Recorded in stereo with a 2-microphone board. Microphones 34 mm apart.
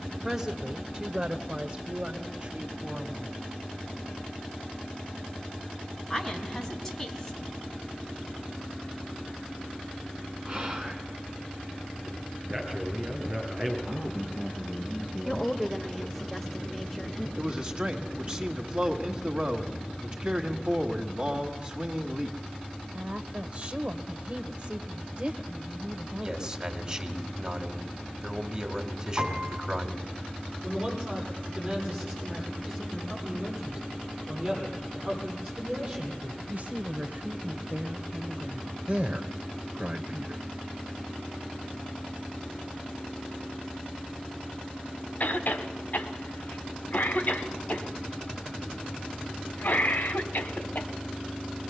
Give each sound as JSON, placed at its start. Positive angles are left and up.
{"t": 0.2, "sound": "a woman speaking", "side_deg": -15, "distance_m": 0.9}
{"t": 6.1, "sound": "a woman speaking", "side_deg": 15, "distance_m": 3.5}
{"t": 10.4, "sound": "whispering", "side_deg": -30, "distance_m": 3.5}
{"t": 12.5, "sound": "a man speaking", "side_deg": -40, "distance_m": 6.5}
{"t": 13.9, "sound": "a man speaking", "side_deg": 35, "distance_m": 6.5}
{"t": 15.2, "sound": "a woman speaking", "side_deg": 0, "distance_m": 1.5}
{"t": 17.4, "sound": "a man speaking", "side_deg": -40, "distance_m": 1.7}
{"t": 22.9, "sound": "a woman speaking", "side_deg": -40, "distance_m": 1.1}
{"t": 26.2, "sound": "a man speaking", "side_deg": -25, "distance_m": 1.8}
{"t": 29.2, "sound": "a piano", "side_deg": -45, "distance_m": 4.5}
{"t": 30.6, "sound": "a man speaking", "side_deg": -25, "distance_m": 9.5}
{"t": 36.5, "sound": "a woman speaking", "side_deg": -50, "distance_m": 1.2}
{"t": 38.9, "sound": "a man speaking", "side_deg": -35, "distance_m": 1.1}
{"t": 45.2, "sound": "a cough", "side_deg": 65, "distance_m": 2.0}